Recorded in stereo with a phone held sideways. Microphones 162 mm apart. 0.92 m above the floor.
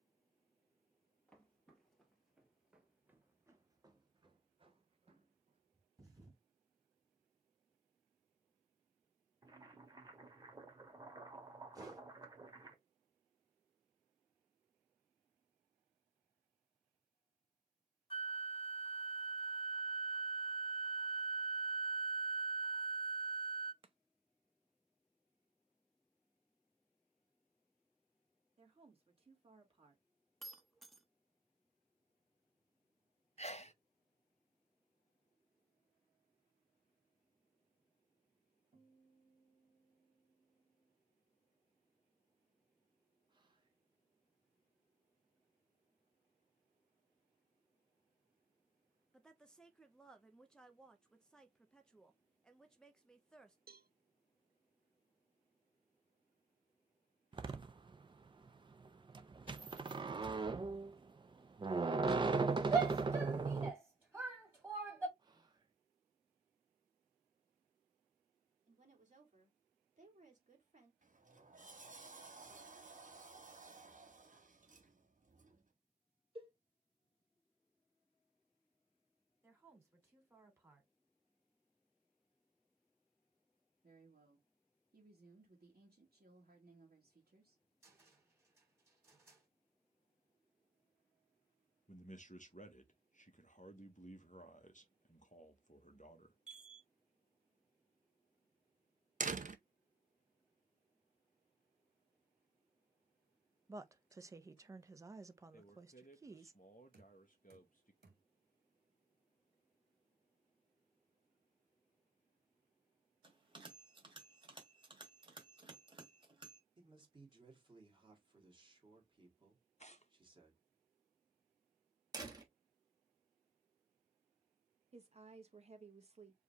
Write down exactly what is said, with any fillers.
Their homes were too far apart. But that the sacred love in which I watch with sight perpetual, and which makes me thirst... over, they were as good friends. Their homes were too far apart. Very well. He resumed with the ancient chill hardening over his features. When the mistress read it, she could hardly believe her eyes and called for her daughter. But, to say he turned his eyes upon they the cloister keys... small gyroscopes to... It must be dreadfully hot for the shore people, she said. His eyes were heavy with sleep.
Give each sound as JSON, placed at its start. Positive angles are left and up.
{"t": 1.3, "sound": "footsteps", "side_deg": 10, "distance_m": 1.7}
{"t": 6.0, "sound": "a thud", "side_deg": -20, "distance_m": 2.5}
{"t": 9.4, "sound": "boiling", "side_deg": -25, "distance_m": 1.2}
{"t": 11.8, "sound": "a whoosh", "side_deg": -20, "distance_m": 2.5}
{"t": 18.1, "sound": "a flute", "side_deg": 35, "distance_m": 0.6}
{"t": 23.8, "sound": "chopping", "side_deg": -35, "distance_m": 0.5}
{"t": 28.6, "sound": "a woman speaking", "side_deg": -35, "distance_m": 2.0}
{"t": 30.4, "sound": "breaking glass", "side_deg": 0, "distance_m": 0.7}
{"t": 33.4, "sound": "a sneeze", "side_deg": 40, "distance_m": 0.7}
{"t": 38.7, "sound": "a guitar", "side_deg": -65, "distance_m": 2.5}
{"t": 43.3, "sound": "whispering", "side_deg": -30, "distance_m": 1.5}
{"t": 49.1, "sound": "a woman speaking", "side_deg": 5, "distance_m": 0.6}
{"t": 53.7, "sound": "a cowbell", "side_deg": -70, "distance_m": 0.6}
{"t": 57.3, "sound": "a door slam", "side_deg": -30, "distance_m": 0.5}
{"t": 62.7, "sound": "a shout", "side_deg": -15, "distance_m": 2.5}
{"t": 65.2, "sound": "whispering", "side_deg": -25, "distance_m": 0.6}
{"t": 68.7, "sound": "a woman speaking", "side_deg": -50, "distance_m": 2.5}
{"t": 71.0, "sound": "a sliding door", "side_deg": -50, "distance_m": 1.1}
{"t": 76.3, "sound": "a cowbell", "side_deg": -35, "distance_m": 2.5}
{"t": 79.4, "sound": "a woman speaking", "side_deg": -15, "distance_m": 2.5}
{"t": 83.8, "sound": "a woman speaking", "side_deg": -70, "distance_m": 1.4}
{"t": 87.8, "sound": "a cupboard door", "side_deg": -15, "distance_m": 2.5}
{"t": 91.9, "sound": "a man speaking", "side_deg": 50, "distance_m": 0.8}
{"t": 96.5, "sound": "a chime", "side_deg": -5, "distance_m": 1.8}
{"t": 99.2, "sound": "a door slam", "side_deg": -55, "distance_m": 0.6}
{"t": 103.7, "sound": "a woman speaking", "side_deg": -20, "distance_m": 0.5}
{"t": 105.5, "sound": "a man speaking", "side_deg": 55, "distance_m": 0.6}
{"t": 106.9, "sound": "knocking", "side_deg": -75, "distance_m": 1.6}
{"t": 113.2, "sound": "a bell", "side_deg": -30, "distance_m": 1.6}
{"t": 116.8, "sound": "a man speaking", "side_deg": -30, "distance_m": 1.8}
{"t": 119.8, "sound": "tearing paper", "side_deg": 45, "distance_m": 0.7}
{"t": 122.1, "sound": "a door slam", "side_deg": -25, "distance_m": 1.3}
{"t": 124.9, "sound": "a woman speaking", "side_deg": -40, "distance_m": 0.9}